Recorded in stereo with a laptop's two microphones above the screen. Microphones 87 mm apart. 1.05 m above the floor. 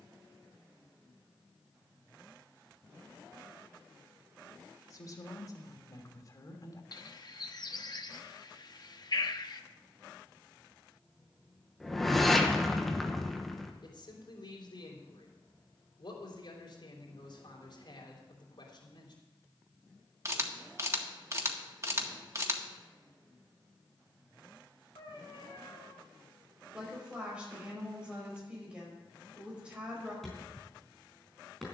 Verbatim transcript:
So surround someone like with her and it simply leaves the inquiry. What was the understanding those fathers had of the question mentioned? Like a flash, the animal was on its feet again, but with Tad rubbing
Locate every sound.
4.9 s a woman speaking: 40° left (ahead or behind), 2.5 m
6.9 s a bird: 50° left (ahead or behind), 0.9 m
11.8 s a whoosh: 5° left (ahead or behind), 1.0 m
13.8 s a man speaking: 60° left (ahead or behind), 3.5 m
20.2 s a camera shutter: 35° right (ahead or behind), 1.7 m
24.9 s a cat meowing: 65° left (ahead or behind), 2.5 m
26.7 s a woman speaking: 10° right (ahead or behind), 5 m
30.2 s a thud: 5° left (ahead or behind), 4 m